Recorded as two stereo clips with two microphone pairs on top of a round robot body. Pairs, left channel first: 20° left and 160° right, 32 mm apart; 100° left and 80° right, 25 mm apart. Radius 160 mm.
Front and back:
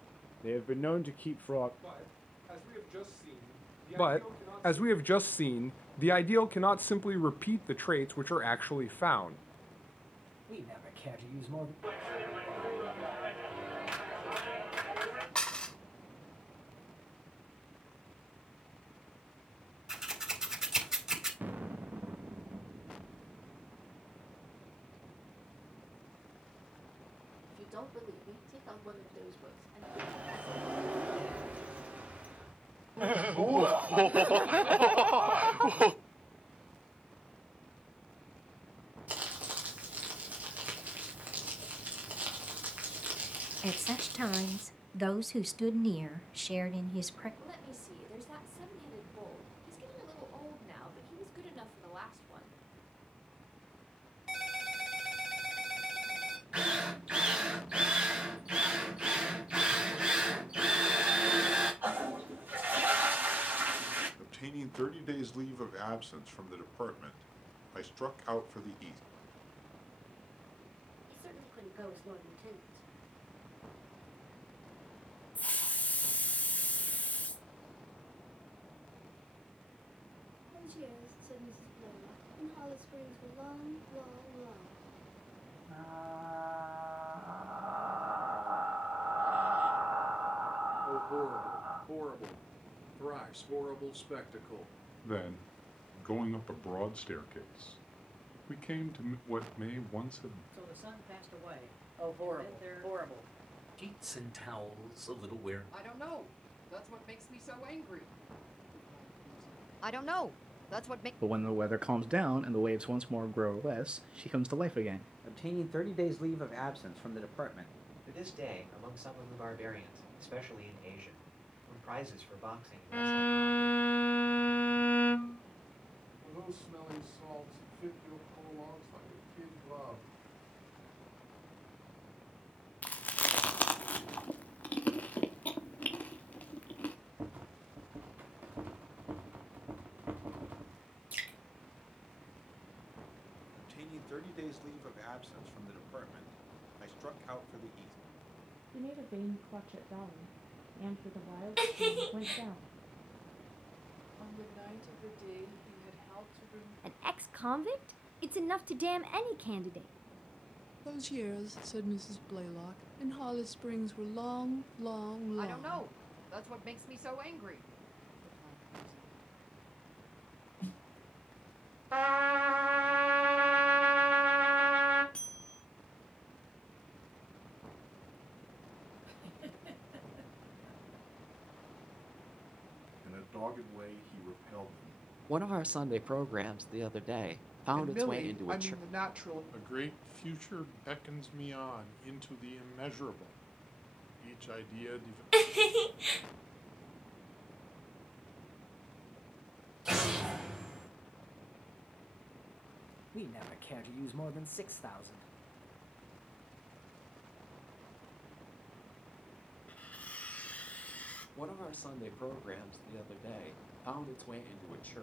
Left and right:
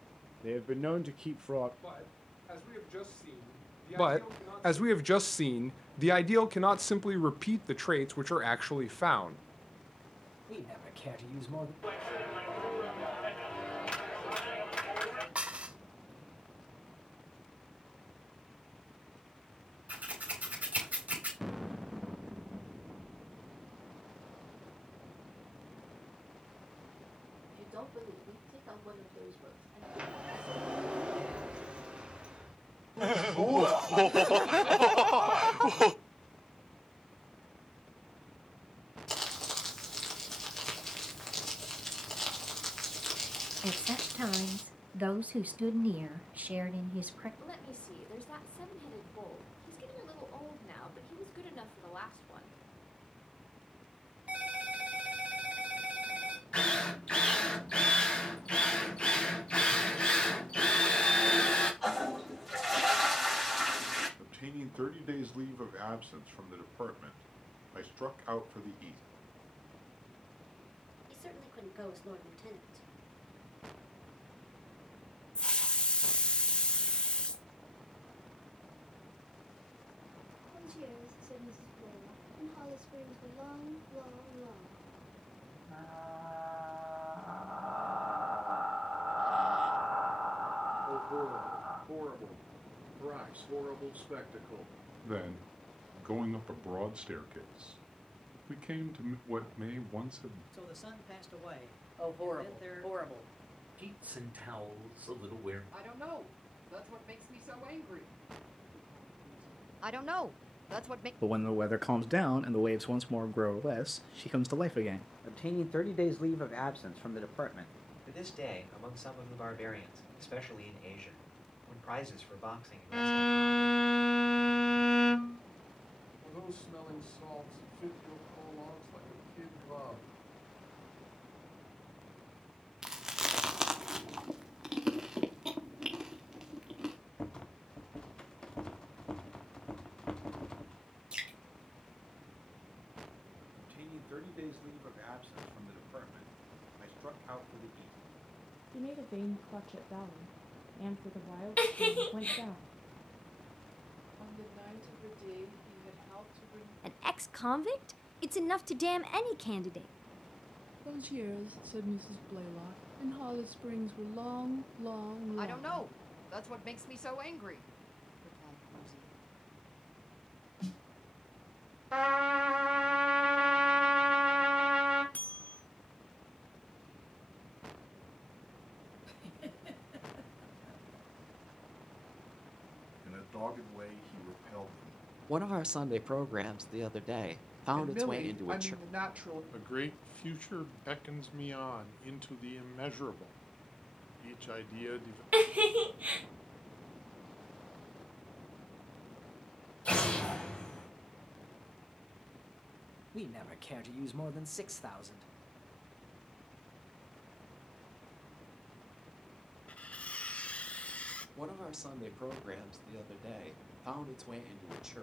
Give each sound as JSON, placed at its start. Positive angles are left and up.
{"t": 0.4, "sound": "a man speaking", "azimuth_deg": -15, "distance_m": 0.5}
{"t": 1.8, "sound": "a man speaking", "azimuth_deg": 135, "distance_m": 5.5}
{"t": 4.0, "sound": "a man speaking", "azimuth_deg": 20, "distance_m": 0.7}
{"t": 10.5, "sound": "a man speaking", "azimuth_deg": 180, "distance_m": 6.0}
{"t": 11.8, "sound": "a clap", "azimuth_deg": 140, "distance_m": 5.0}
{"t": 15.3, "sound": "dishes clattering", "azimuth_deg": -45, "distance_m": 1.0}
{"t": 19.9, "sound": "scissors", "azimuth_deg": -90, "distance_m": 4.5}
{"t": 21.4, "sound": "an explosion", "azimuth_deg": -170, "distance_m": 1.5}
{"t": 27.5, "sound": "a woman speaking", "azimuth_deg": -105, "distance_m": 3.0}
{"t": 29.8, "sound": "a sliding door", "azimuth_deg": -125, "distance_m": 3.0}
{"t": 33.0, "sound": "laughter", "azimuth_deg": -165, "distance_m": 0.7}
{"t": 39.1, "sound": "crumpling", "azimuth_deg": 165, "distance_m": 3.5}
{"t": 43.6, "sound": "a woman speaking", "azimuth_deg": -75, "distance_m": 1.4}
{"t": 47.4, "sound": "a woman speaking", "azimuth_deg": 120, "distance_m": 3.0}
{"t": 54.3, "sound": "a ringtone", "azimuth_deg": -90, "distance_m": 4.0}
{"t": 56.5, "sound": "a drill", "azimuth_deg": 140, "distance_m": 3.5}
{"t": 61.8, "sound": "a toilet flushing", "azimuth_deg": -175, "distance_m": 6.5}
{"t": 64.2, "sound": "a man speaking", "azimuth_deg": -65, "distance_m": 2.0}
{"t": 71.1, "sound": "a woman speaking", "azimuth_deg": 170, "distance_m": 6.0}
{"t": 75.3, "sound": "a hiss", "azimuth_deg": 55, "distance_m": 1.1}
{"t": 80.5, "sound": "a woman speaking", "azimuth_deg": -125, "distance_m": 4.5}
{"t": 85.7, "sound": "frying", "azimuth_deg": -160, "distance_m": 5.0}
{"t": 90.8, "sound": "a man speaking", "azimuth_deg": -65, "distance_m": 3.0}
{"t": 95.0, "sound": "a man speaking", "azimuth_deg": -35, "distance_m": 1.8}
{"t": 100.5, "sound": "a man speaking", "azimuth_deg": 175, "distance_m": 2.5}
{"t": 102.0, "sound": "a man speaking", "azimuth_deg": -170, "distance_m": 3.0}
{"t": 103.8, "sound": "a man speaking", "azimuth_deg": -80, "distance_m": 3.5}
{"t": 105.7, "sound": "a woman speaking", "azimuth_deg": -60, "distance_m": 3.0}
{"t": 109.8, "sound": "a woman speaking", "azimuth_deg": -35, "distance_m": 0.6}
{"t": 111.2, "sound": "a man speaking", "azimuth_deg": 170, "distance_m": 0.8}
{"t": 115.2, "sound": "a man speaking", "azimuth_deg": 100, "distance_m": 1.0}
{"t": 118.1, "sound": "a man speaking", "azimuth_deg": 150, "distance_m": 6.0}
{"t": 122.9, "sound": "a violin", "azimuth_deg": 45, "distance_m": 0.5}
{"t": 126.2, "sound": "a man speaking", "azimuth_deg": 140, "distance_m": 5.5}
{"t": 132.8, "sound": "chewing", "azimuth_deg": -20, "distance_m": 0.8}
{"t": 137.2, "sound": "a rattle", "azimuth_deg": 160, "distance_m": 0.7}
{"t": 141.1, "sound": "dripping", "azimuth_deg": -130, "distance_m": 2.5}
{"t": 143.6, "sound": "a man speaking", "azimuth_deg": -80, "distance_m": 2.0}
{"t": 148.7, "sound": "a woman speaking", "azimuth_deg": 175, "distance_m": 1.5}
{"t": 151.6, "sound": "a giggle", "azimuth_deg": 120, "distance_m": 2.5}
{"t": 154.2, "sound": "a woman speaking", "azimuth_deg": -120, "distance_m": 4.0}
{"t": 156.8, "sound": "a woman speaking", "azimuth_deg": 165, "distance_m": 0.6}
{"t": 160.8, "sound": "a woman speaking", "azimuth_deg": -65, "distance_m": 1.0}
{"t": 165.4, "sound": "a woman speaking", "azimuth_deg": 145, "distance_m": 1.7}
{"t": 170.6, "sound": "a snare drum", "azimuth_deg": 25, "distance_m": 1.6}
{"t": 171.9, "sound": "a trumpet", "azimuth_deg": -130, "distance_m": 1.4}
{"t": 175.1, "sound": "a bell", "azimuth_deg": 90, "distance_m": 0.5}
{"t": 179.1, "sound": "a giggle", "azimuth_deg": 180, "distance_m": 5.0}
{"t": 183.0, "sound": "a man speaking", "azimuth_deg": -170, "distance_m": 5.5}
{"t": 185.3, "sound": "a woman speaking", "azimuth_deg": -135, "distance_m": 0.9}
{"t": 187.8, "sound": "a woman speaking", "azimuth_deg": -110, "distance_m": 2.5}
{"t": 189.5, "sound": "a man speaking", "azimuth_deg": 80, "distance_m": 1.3}
{"t": 195.3, "sound": "a giggle", "azimuth_deg": -80, "distance_m": 1.9}
{"t": 199.8, "sound": "an explosion", "azimuth_deg": 125, "distance_m": 5.0}
{"t": 203.1, "sound": "a man speaking", "azimuth_deg": 20, "distance_m": 0.9}
{"t": 209.7, "sound": "cutlery clinking", "azimuth_deg": 65, "distance_m": 0.5}
{"t": 211.4, "sound": "a woman speaking", "azimuth_deg": -10, "distance_m": 2.5}